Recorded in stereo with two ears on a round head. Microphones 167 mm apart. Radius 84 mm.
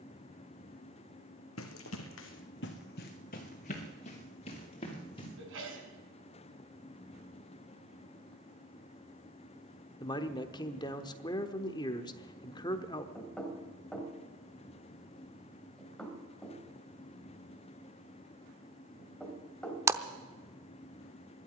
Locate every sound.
1.6 s running footsteps: 75° left (ahead or behind), 1.8 m; by 5.3 s 30° left (ahead or behind), 5 m
5.4 s a sneeze: 70° right (ahead or behind), 5.5 m
10.0 s a man speaking: 20° left (ahead or behind), 1.0 m
13.2 s knocking: 5° left (ahead or behind), 2.5 m
19.9 s a splash: 15° right (ahead or behind), 0.7 m